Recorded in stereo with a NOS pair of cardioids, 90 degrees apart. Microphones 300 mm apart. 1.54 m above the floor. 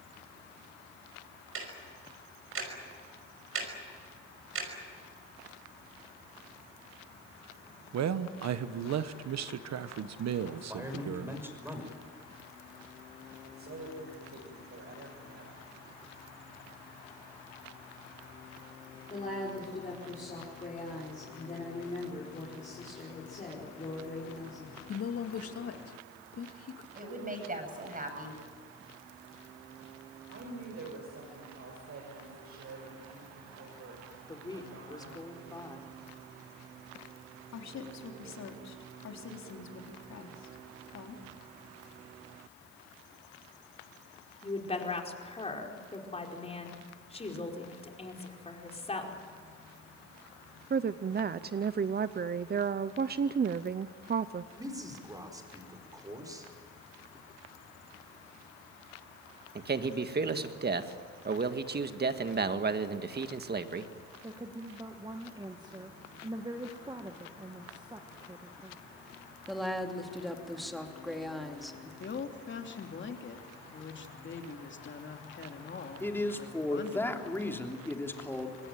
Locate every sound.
1.6 s ticking: 50° right, 5.5 m
7.9 s a man speaking: 65° right, 1.2 m
10.5 s a man speaking: 5° right, 6 m
13.4 s a man speaking: 45° right, 7.5 m
19.1 s a woman speaking: 25° left, 5.5 m
24.9 s a woman speaking: 50° left, 2.5 m
26.9 s a woman speaking: 30° right, 8.5 m
30.3 s a woman speaking: 55° right, 6 m
34.3 s a woman speaking: 15° left, 4 m
37.5 s a woman speaking: 65° left, 4 m
44.4 s a woman speaking: 20° left, 5 m
50.7 s a woman speaking: 35° right, 0.7 m
54.5 s a man speaking: 10° right, 6 m
59.5 s a man speaking: 35° right, 1.7 m
64.2 s a woman speaking: 15° right, 1.6 m
69.5 s a woman speaking: straight ahead, 3 m
72.0 s a woman speaking: 40° left, 3 m
76.0 s a man speaking: 10° left, 3 m